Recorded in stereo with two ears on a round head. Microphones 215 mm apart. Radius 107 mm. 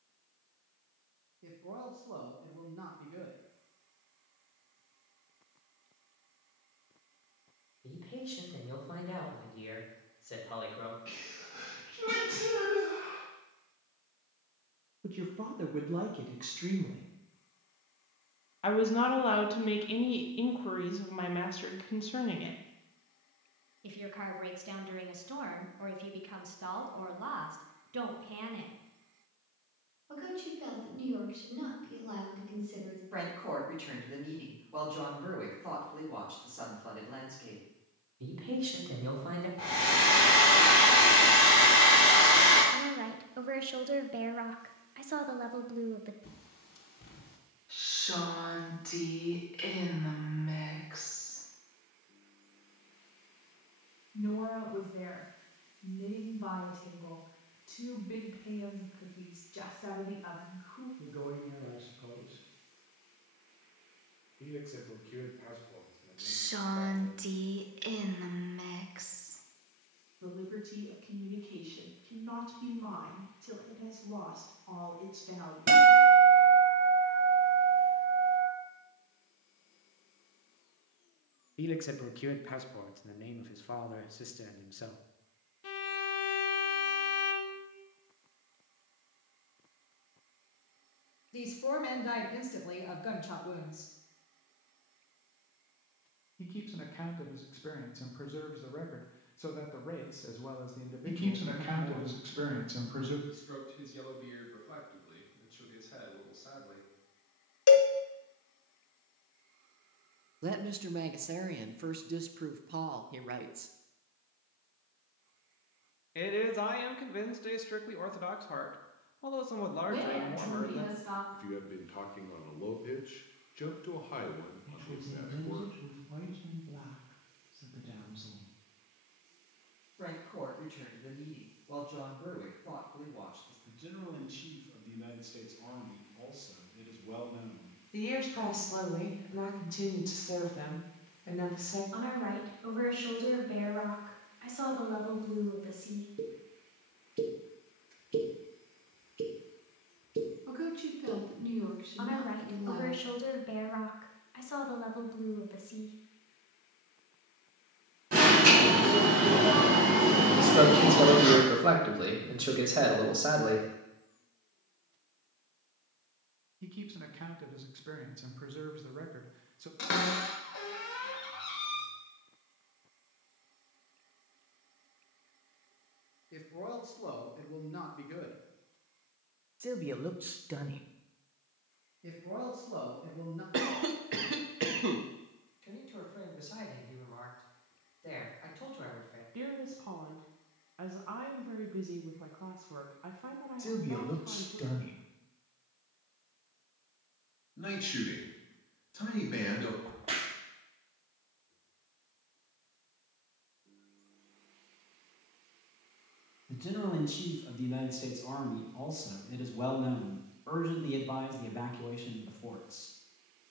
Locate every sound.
1.4 s a man speaking: 85° right, 0.9 m
7.8 s a man speaking: 25° left (ahead or behind), 1.9 m
11.1 s a sneeze: 25° right (ahead or behind), 1.8 m
15.0 s a woman speaking: 35° right (ahead or behind), 0.6 m
18.6 s a woman speaking: 25° left (ahead or behind), 0.6 m
23.8 s a woman speaking: 65° right (ahead or behind), 1.1 m
30.1 s a woman speaking: 30° right (ahead or behind), 4 m
33.1 s a woman speaking: 5° right (ahead or behind), 3.5 m
38.2 s a man speaking: 80° right, 1.9 m
39.6 s a hair dryer: 20° left (ahead or behind), 2.5 m
42.7 s a woman speaking: 35° right (ahead or behind), 0.5 m
46.2 s a bird: 40° left (ahead or behind), 0.7 m
47.7 s a woman speaking: 5° left (ahead or behind), 2.5 m
54.1 s a woman speaking: 55° left (ahead or behind), 1.1 m
61.0 s a man speaking: 55° right (ahead or behind), 1.1 m
64.4 s a man speaking: 30° left (ahead or behind), 3.5 m
66.2 s a woman speaking: 50° right (ahead or behind), 0.7 m
70.2 s a woman speaking: 75° right (ahead or behind), 2.5 m
75.7 s a guitar: 45° right (ahead or behind), 1.5 m
81.6 s a man speaking: 55° left (ahead or behind), 0.6 m
85.6 s a violin: 65° left (ahead or behind), 0.5 m
91.3 s a woman speaking: 60° left (ahead or behind), 0.8 m
96.4 s a man speaking: 10° left (ahead or behind), 0.8 m
101.0 s a man speaking: 25° right (ahead or behind), 1.8 m
103.3 s a man speaking: 25° left (ahead or behind), 3 m
107.7 s a cowbell: 65° left (ahead or behind), 0.8 m
110.4 s a woman speaking: 40° right (ahead or behind), 0.5 m
116.2 s a man speaking: 35° left (ahead or behind), 0.7 m
119.8 s a woman speaking: 75° right (ahead or behind), 1.6 m
121.3 s a man speaking: 35° left (ahead or behind), 0.8 m
124.7 s a woman speaking: 25° right (ahead or behind), 1.2 m
130.0 s a woman speaking: 35° left (ahead or behind), 3 m
133.7 s a man speaking: 45° right (ahead or behind), 1.6 m
137.9 s a woman speaking: 35° left (ahead or behind), 1.9 m
141.9 s a woman speaking: 80° right, 2.5 m
146.2 s a pop: 40° right (ahead or behind), 1.1 m
150.5 s a woman speaking: 80° right, 3 m
152.0 s a woman speaking: 70° left (ahead or behind), 1.1 m
158.1 s an alarm: 35° right (ahead or behind), 3.5 m
160.4 s a man speaking: 20° right (ahead or behind), 1.1 m
166.6 s a man speaking: 50° right (ahead or behind), 0.8 m
169.8 s a cupboard door: 50° left (ahead or behind), 1.1 m
176.3 s a man speaking: 40° left (ahead or behind), 1.0 m
179.6 s a man speaking: 10° right (ahead or behind), 0.5 m
182.0 s a man speaking: 60° right (ahead or behind), 1.5 m
183.5 s a cough: 50° right (ahead or behind), 0.8 m
185.6 s a man speaking: 25° left (ahead or behind), 3 m
189.3 s a woman speaking: 75° right (ahead or behind), 0.8 m
193.6 s a man speaking: 15° left (ahead or behind), 1.2 m
197.6 s a man speaking: 35° left (ahead or behind), 2 m
199.8 s a crack: 25° right (ahead or behind), 0.8 m
206.5 s a man speaking: 10° left (ahead or behind), 1.3 m